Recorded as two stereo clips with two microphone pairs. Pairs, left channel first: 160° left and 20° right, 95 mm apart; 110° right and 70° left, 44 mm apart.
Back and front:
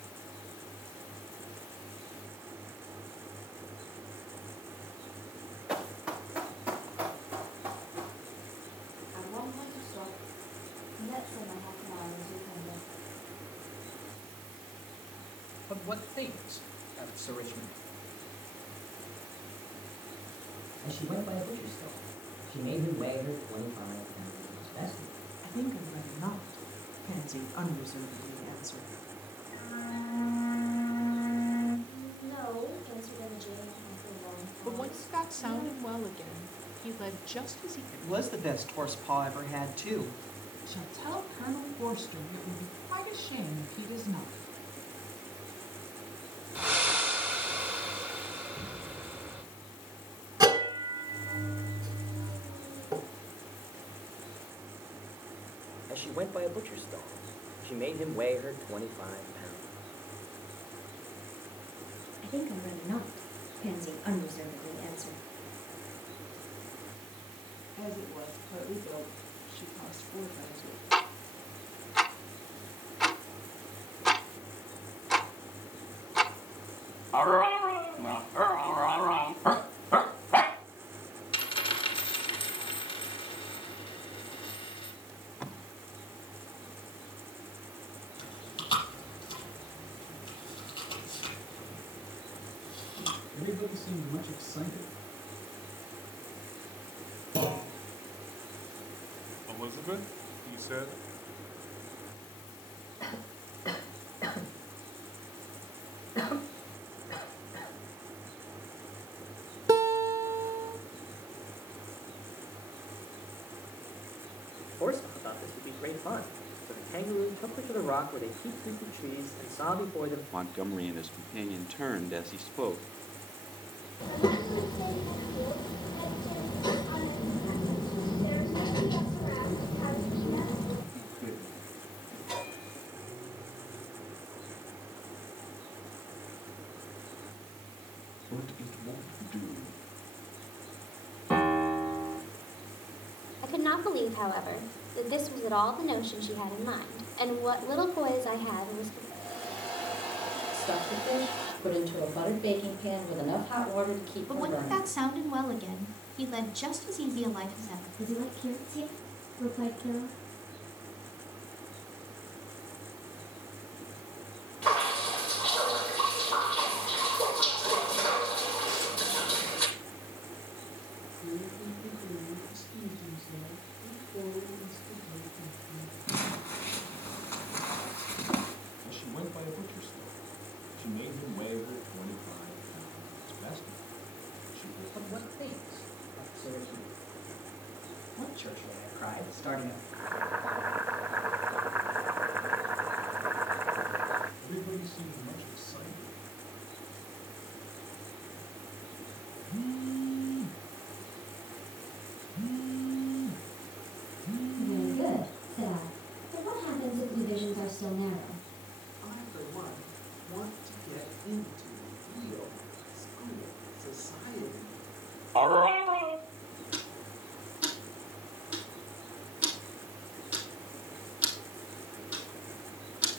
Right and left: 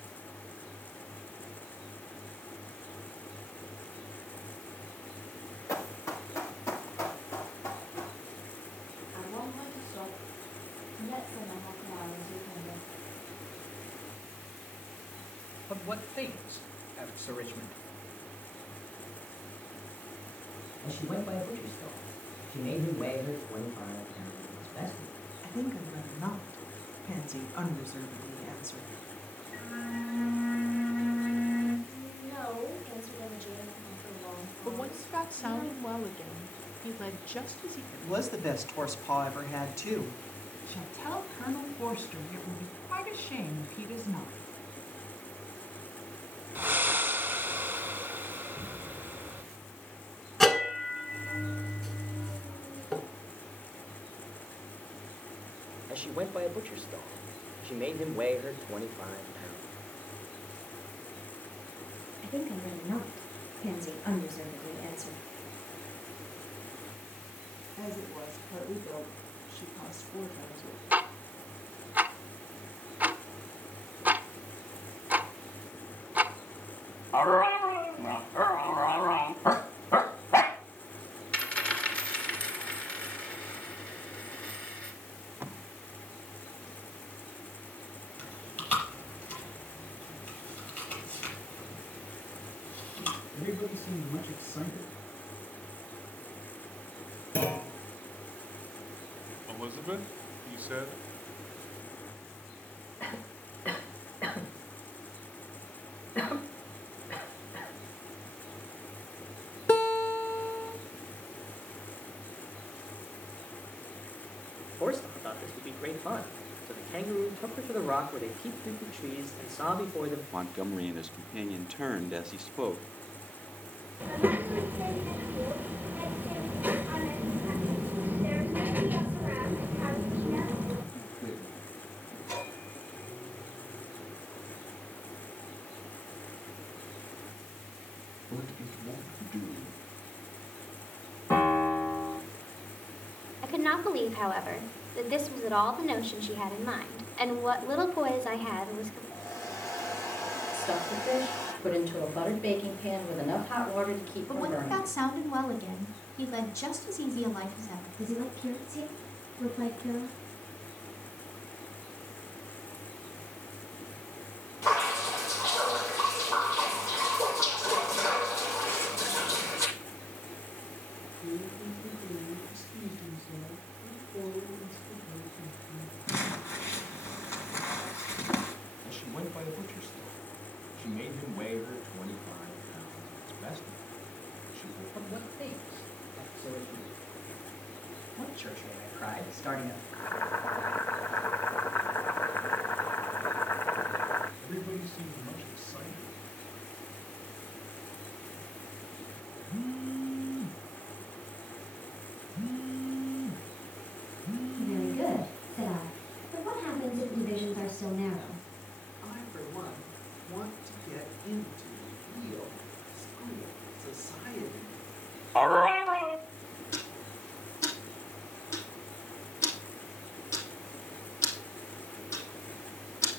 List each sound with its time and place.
5.7 s running footsteps: 105° right, 2.5 m; by 8.2 s 90° right, 4 m
9.1 s a woman speaking: 105° right, 4 m
15.7 s a man speaking: 150° right, 2.5 m
20.8 s a man speaking: 80° right, 3 m
25.4 s a woman speaking: 145° right, 3 m
29.5 s a flute: 170° right, 1.5 m
31.9 s a woman speaking: 155° right, 4.5 m
34.6 s a woman speaking: 125° right, 1.1 m
37.9 s a man speaking: 95° right, 2.5 m
40.7 s a woman speaking: 65° right, 3 m
46.5 s breathing: 50° left, 1.3 m
50.4 s a bell: 30° right, 1.7 m
55.9 s a man speaking: 35° left, 1.0 m
62.2 s a woman speaking: 115° right, 7.5 m
67.8 s a woman speaking: 120° right, 9.5 m
70.9 s ticking: 70° left, 0.7 m
77.1 s a dog barking: 130° right, 1.3 m
81.3 s a dropped coin: 170° right, 2.5 m
85.1 s tape being pulled: 80° left, 1.0 m
88.2 s chewing: 165° right, 5.5 m
93.3 s a man speaking: 75° right, 5.5 m
97.3 s a clunk: 65° right, 3 m
99.5 s a man speaking: 30° left, 1.0 m
103.0 s a cough: 155° right, 1.6 m
109.7 s a guitar: 70° right, 1.5 m
114.8 s a man speaking: straight behind, 1.4 m
120.3 s a man speaking: 35° left, 0.8 m
124.0 s a child speaking: 120° left, 0.8 m
130.9 s a man speaking: 115° right, 8.5 m
132.3 s a bell: 110° right, 9 m
138.3 s a man speaking: 120° right, 6.5 m
141.3 s a piano: 130° right, 6.5 m
143.4 s a woman speaking: 170° right, 1.9 m
149.1 s a hair dryer: 125° right, 8.5 m
150.5 s a woman speaking: 155° right, 7 m
154.3 s a woman speaking: 110° right, 3.5 m
158.0 s a woman speaking: 130° right, 5.5 m
164.6 s dripping: 125° right, 10 m
168.7 s dishes clattering: 80° right, 5.5 m
171.2 s a woman speaking: 155° right, 6 m
176.1 s crumpling: 135° right, 3 m
178.8 s a man speaking: straight behind, 2.5 m
184.9 s a man speaking: 145° right, 2.5 m
188.2 s a man speaking: 140° right, 5 m
189.9 s boiling: 85° right, 0.5 m
194.4 s a man speaking: 165° right, 4 m
199.5 s a phone buzzing: straight behind, 3 m
204.6 s a woman speaking: 170° right, 4.5 m
209.0 s a woman speaking: 150° right, 5 m
215.3 s a dog barking: 25° right, 0.7 m
216.7 s ticking: 95° right, 2.5 m